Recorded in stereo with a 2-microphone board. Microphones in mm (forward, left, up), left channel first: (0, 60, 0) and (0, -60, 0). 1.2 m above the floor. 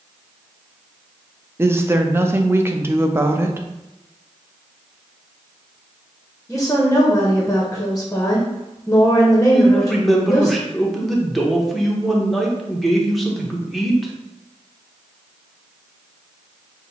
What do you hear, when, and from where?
1.6 s a woman speaking: 20° right (ahead or behind), 0.6 m
6.5 s a woman speaking: 10° left (ahead or behind), 0.8 m
9.5 s a man speaking: centre (ahead or behind), 0.9 m